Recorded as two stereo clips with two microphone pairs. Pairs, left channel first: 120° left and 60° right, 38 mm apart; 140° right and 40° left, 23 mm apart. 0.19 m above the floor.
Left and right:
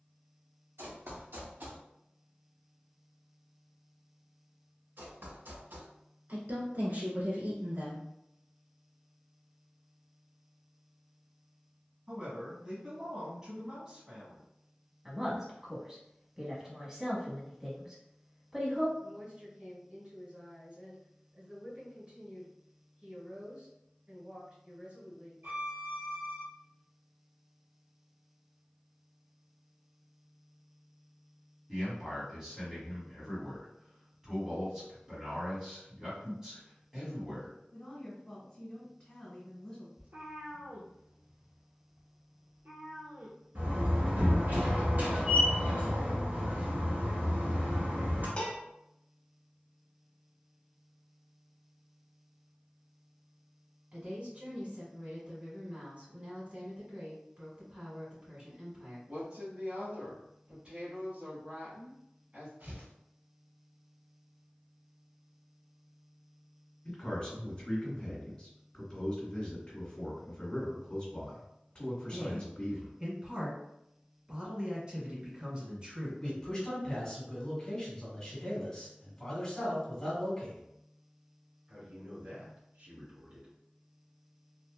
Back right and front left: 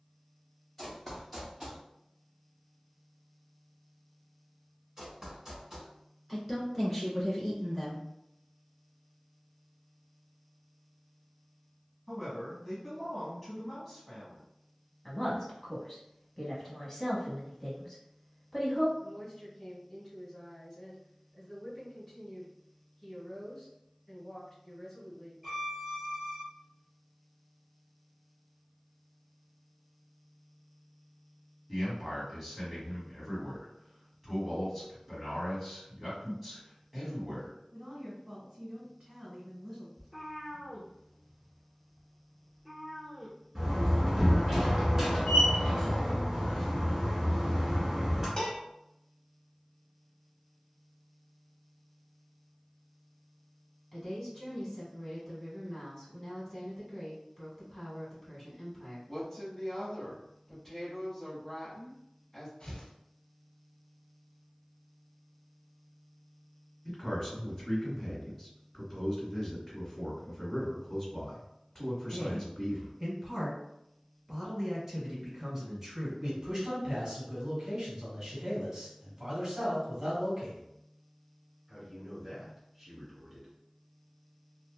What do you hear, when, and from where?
0.8 s running footsteps: 55° right, 1.9 m; by 1.8 s 40° right, 1.1 m
5.0 s running footsteps: 30° right, 2.0 m
6.3 s a woman speaking: 50° right, 1.9 m
12.1 s a man speaking: 70° right, 1.1 m
15.1 s a woman speaking: 105° right, 1.0 m
19.0 s a woman speaking: 75° right, 1.7 m
25.4 s a violin: 40° right, 1.8 m
31.7 s a man speaking: 20° right, 1.6 m
37.7 s a woman speaking: 75° left, 1.6 m
40.0 s a cat meowing: 25° right, 1.9 m
43.5 s a door slam: 35° right, 1.7 m
48.4 s dishes clattering: 165° left, 1.2 m
53.9 s a woman speaking: 80° right, 1.7 m
59.1 s a woman speaking: 55° right, 1.2 m
62.6 s tearing paper: 90° right, 1.2 m
66.8 s a man speaking: 140° left, 1.8 m
72.1 s a man speaking: 15° right, 1.5 m
76.2 s a man speaking: 70° left, 1.4 m
81.7 s a man speaking: 35° right, 1.9 m